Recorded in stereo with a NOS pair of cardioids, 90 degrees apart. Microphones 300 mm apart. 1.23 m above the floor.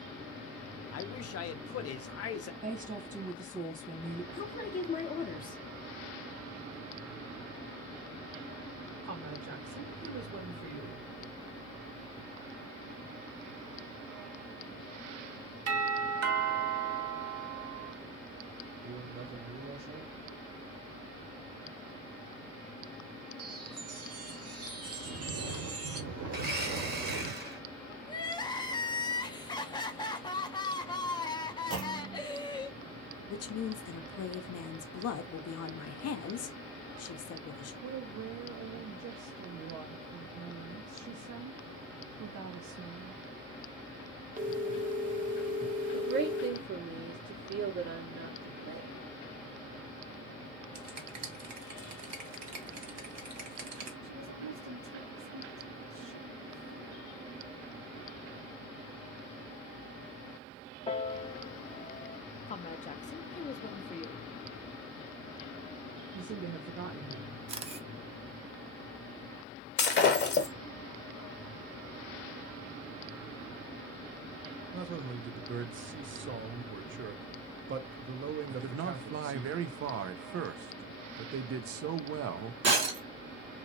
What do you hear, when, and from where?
0.9 s a man speaking: 55° left, 0.7 m
2.6 s a woman speaking: 25° right, 1.2 m
4.3 s a woman speaking: 30° left, 0.7 m
9.0 s a woman speaking: 50° right, 1.3 m
15.7 s a doorbell: 55° right, 1.5 m
18.8 s a man speaking: 35° right, 0.7 m
23.4 s a chime: 50° right, 1.0 m
25.0 s snoring: 65° right, 1.5 m
26.3 s a blender: 35° right, 1.2 m
28.1 s crying: 15° left, 0.6 m
31.7 s a clunk: 55° right, 1.5 m
33.3 s a woman speaking: 55° left, 0.8 m
37.8 s a woman speaking: 65° right, 0.7 m
44.4 s a phone ringing: 25° right, 0.7 m
45.9 s a woman speaking: 65° right, 1.3 m
50.8 s a finger snap: 55° right, 1.8 m
54.0 s a woman speaking: 45° right, 1.5 m
60.9 s a piano: 20° left, 0.7 m
62.5 s a woman speaking: 25° left, 0.6 m
66.1 s a woman speaking: 60° right, 0.7 m
67.5 s a camera shutter: 20° right, 0.6 m
69.8 s breaking glass: 35° left, 1.1 m
74.7 s a man speaking: 40° right, 0.6 m
78.5 s a man speaking: 50° right, 0.6 m
82.6 s breaking glass: 55° right, 1.8 m